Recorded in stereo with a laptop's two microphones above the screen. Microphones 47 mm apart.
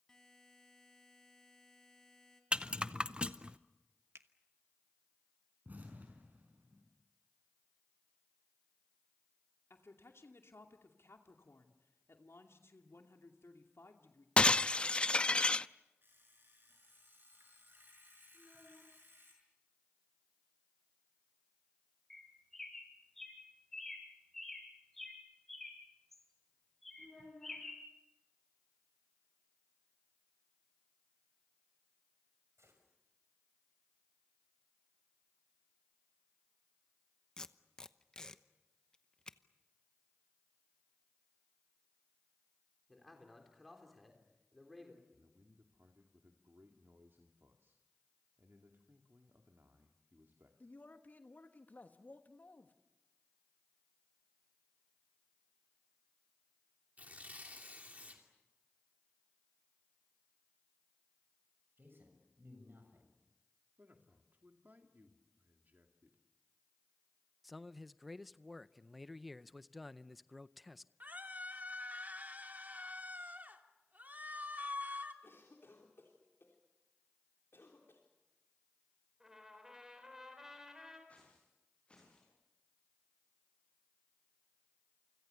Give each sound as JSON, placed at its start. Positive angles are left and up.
{"t": 0.1, "sound": "a buzzer", "side_deg": 10, "distance_m": 2.5}
{"t": 2.5, "sound": "a rattle", "side_deg": -20, "distance_m": 0.7}
{"t": 4.2, "sound": "a finger snap", "side_deg": -65, "distance_m": 1.2}
{"t": 5.7, "sound": "an explosion", "side_deg": -40, "distance_m": 6.0}
{"t": 9.7, "sound": "a woman speaking", "side_deg": 75, "distance_m": 2.5}
{"t": 14.4, "sound": "breaking glass", "side_deg": 20, "distance_m": 0.5}
{"t": 16.0, "sound": "an alarm clock", "side_deg": -50, "distance_m": 6.0}
{"t": 18.3, "sound": "a child speaking", "side_deg": 5, "distance_m": 3.0}
{"t": 22.1, "sound": "a bird", "side_deg": 5, "distance_m": 7.0}
{"t": 27.0, "sound": "a child speaking", "side_deg": 20, "distance_m": 6.0}
{"t": 32.6, "sound": "a gunshot", "side_deg": -85, "distance_m": 6.0}
{"t": 37.4, "sound": "tape being pulled", "side_deg": 20, "distance_m": 1.0}
{"t": 42.9, "sound": "a man speaking", "side_deg": 0, "distance_m": 4.0}
{"t": 45.1, "sound": "a man speaking", "side_deg": -60, "distance_m": 2.0}
{"t": 50.6, "sound": "a man speaking", "side_deg": 40, "distance_m": 1.4}
{"t": 57.0, "sound": "tearing paper", "side_deg": -35, "distance_m": 2.5}
{"t": 61.8, "sound": "a man speaking", "side_deg": -55, "distance_m": 7.0}
{"t": 63.8, "sound": "a man speaking", "side_deg": -45, "distance_m": 2.0}
{"t": 67.4, "sound": "a man speaking", "side_deg": 0, "distance_m": 0.5}
{"t": 71.0, "sound": "a scream", "side_deg": -40, "distance_m": 3.0}
{"t": 75.2, "sound": "a cough", "side_deg": 60, "distance_m": 3.5}
{"t": 79.2, "sound": "a trumpet", "side_deg": -10, "distance_m": 3.5}
{"t": 81.1, "sound": "footsteps", "side_deg": 25, "distance_m": 6.5}